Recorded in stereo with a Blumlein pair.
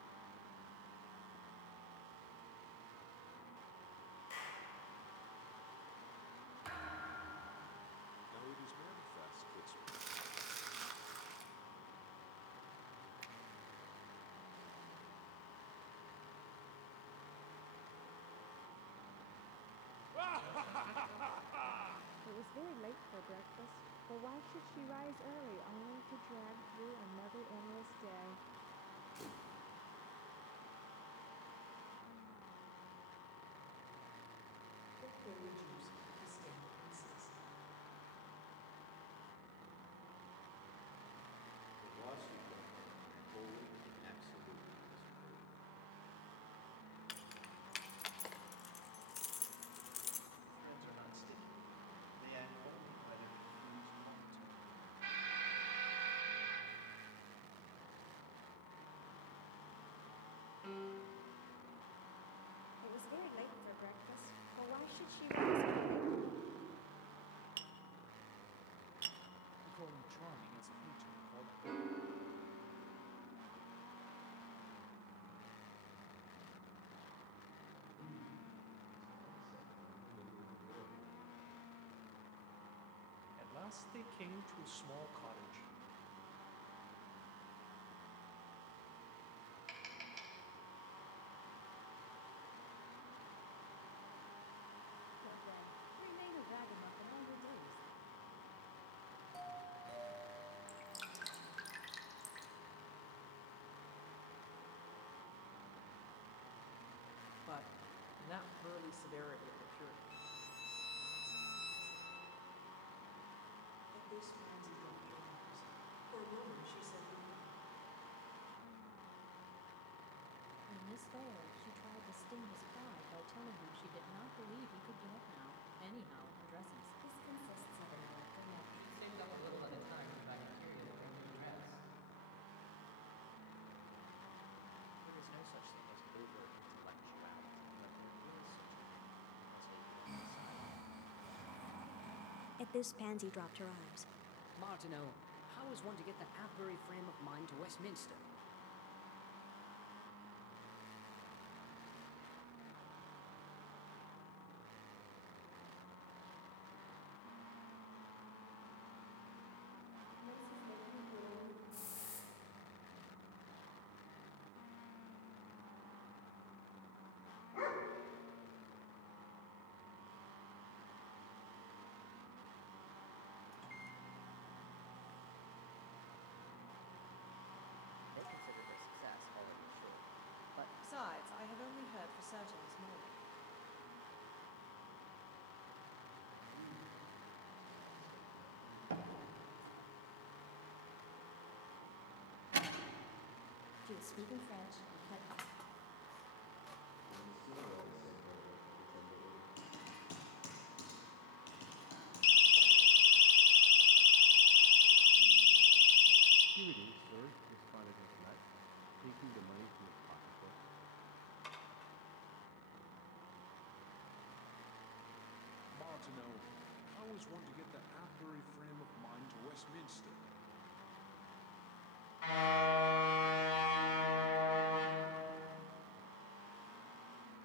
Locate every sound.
4.3 s a clap: 50° left, 5.5 m
6.7 s a thud: 20° right, 4 m
8.3 s a man speaking: 50° left, 1.0 m
9.9 s crumpling: 25° right, 2.5 m
13.2 s a finger snap: 50° right, 1.6 m
20.1 s laughter: 45° right, 1.4 m
22.2 s a woman speaking: 30° right, 0.5 m
29.1 s a camera shutter: straight ahead, 3.5 m
35.0 s a woman speaking: 10° left, 6.5 m
41.8 s a man speaking: 35° left, 4.5 m
47.1 s keys jangling: 20° left, 1.7 m
50.5 s a man speaking: 65° right, 3.5 m
55.0 s an alarm: 55° right, 2.5 m
60.6 s a piano: straight ahead, 2 m
62.8 s a woman speaking: 70° left, 1.0 m
65.3 s an explosion: 30° right, 0.7 m
67.6 s tapping: 55° right, 0.7 m
69.7 s a man speaking: 20° right, 1.3 m
71.6 s a piano: 25° right, 2.5 m
77.7 s a man speaking: 15° right, 8 m
83.4 s a man speaking: 25° right, 2 m
89.7 s tapping: 15° right, 4.5 m
95.2 s a woman speaking: 65° left, 0.8 m
99.3 s a doorbell: 10° right, 8 m
100.7 s dripping: 5° right, 2.5 m
107.5 s a woman speaking: 30° left, 2 m
110.1 s a violin: 45° left, 5.5 m
113.9 s a woman speaking: 40° left, 6 m
120.7 s a woman speaking: 10° right, 2 m
127.0 s a woman speaking: 50° left, 2.5 m
128.7 s a man speaking: 70° right, 4 m
135.1 s a man speaking: 65° left, 1.5 m
140.1 s snoring: 20° right, 5.5 m
142.6 s a woman speaking: 35° left, 0.6 m
144.6 s a man speaking: 40° left, 1.1 m
160.2 s a woman speaking: 60° left, 5.5 m
161.7 s a hiss: 40° left, 5.5 m
167.5 s a dog barking: 45° left, 3.5 m
173.5 s a microwave: straight ahead, 2.5 m
178.2 s a man speaking: 65° right, 0.6 m
180.8 s a woman speaking: 10° left, 2 m
186.3 s a man speaking: 60° right, 3.5 m
188.9 s a door slam: 65° right, 2.5 m
193.8 s a woman speaking: 25° left, 2.5 m
195.3 s scissors: 5° left, 2 m
197.1 s a man speaking: 50° left, 3 m
199.6 s typing on a keyboard: 55° left, 7 m
202.2 s a siren: 55° left, 2 m
206.6 s a man speaking: 50° right, 0.9 m
211.4 s dishes clattering: 5° left, 4 m
215.7 s a man speaking: 15° left, 1.8 m
222.2 s a car horn: 55° left, 7 m